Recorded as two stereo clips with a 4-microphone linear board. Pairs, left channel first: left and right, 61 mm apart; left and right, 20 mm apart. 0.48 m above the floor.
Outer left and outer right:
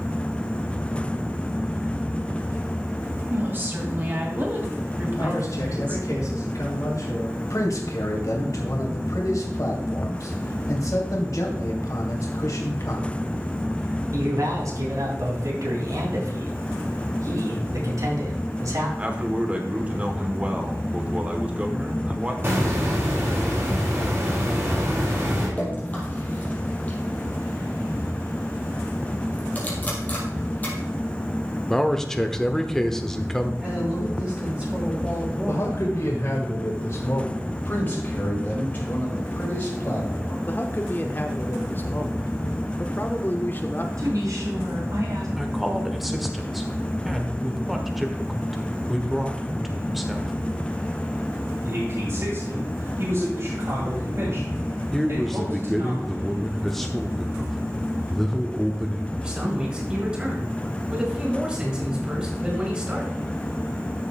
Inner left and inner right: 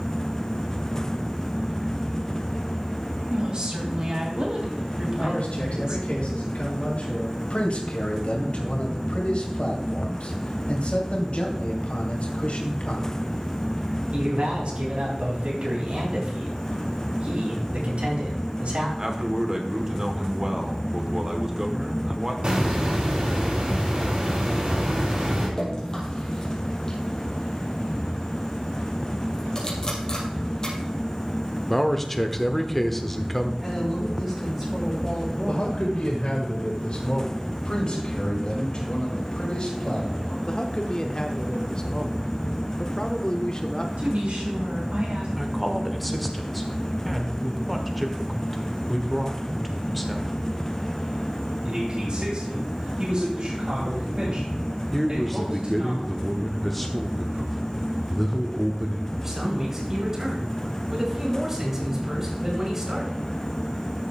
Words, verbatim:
Most certainly I would. Ours checks every case as it comes on shore. Prince carried them to one of the prettiest platforms and set them gently upon its cushioned top. He who has given up both victory and defeat, he, the contented, is happy. Afterward I grew to know him well, both while I was governor and what. Bowers checks every case as it comes. At a little distance from a wall. The hut could be inhabited at this moment. Prince carried them to one of the prettiest platforms. The hut could be inhabited at this moment, but probably we shall not. To be sure, I asked. I called assistance, and with much difficulty, we brought him to himself. In eighteen sixty, he was at the Chicago Convention. Here was the beginning the woman had spoken of. Little opening. For some weeks he returned, with a few more cents in his purse than when he started.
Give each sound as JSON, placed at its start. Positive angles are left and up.
{"t": 3.3, "sound": "a woman speaking", "side_deg": -35, "distance_m": 3.0}
{"t": 5.2, "sound": "a man speaking", "side_deg": 65, "distance_m": 4.5}
{"t": 7.4, "sound": "a man speaking", "side_deg": 65, "distance_m": 1.9}
{"t": 14.1, "sound": "a man speaking", "side_deg": -70, "distance_m": 3.5}
{"t": 19.0, "sound": "a man speaking", "side_deg": -25, "distance_m": 1.4}
{"t": 22.4, "sound": "a hiss", "side_deg": -45, "distance_m": 5.0}
{"t": 25.6, "sound": "dripping", "side_deg": 30, "distance_m": 3.5}
{"t": 31.7, "sound": "a man speaking", "side_deg": 10, "distance_m": 0.9}
{"t": 33.6, "sound": "a woman speaking", "side_deg": -10, "distance_m": 4.0}
{"t": 35.5, "sound": "a man speaking", "side_deg": 55, "distance_m": 1.9}
{"t": 37.6, "sound": "a man speaking", "side_deg": 30, "distance_m": 5.0}
{"t": 40.5, "sound": "a man speaking", "side_deg": 35, "distance_m": 0.9}
{"t": 44.0, "sound": "a woman speaking", "side_deg": -70, "distance_m": 6.0}
{"t": 45.4, "sound": "a woman speaking", "side_deg": 0, "distance_m": 1.3}
{"t": 51.6, "sound": "a man speaking", "side_deg": -50, "distance_m": 3.0}
{"t": 54.9, "sound": "a man speaking", "side_deg": 5, "distance_m": 0.8}
{"t": 59.2, "sound": "a man speaking", "side_deg": -20, "distance_m": 4.5}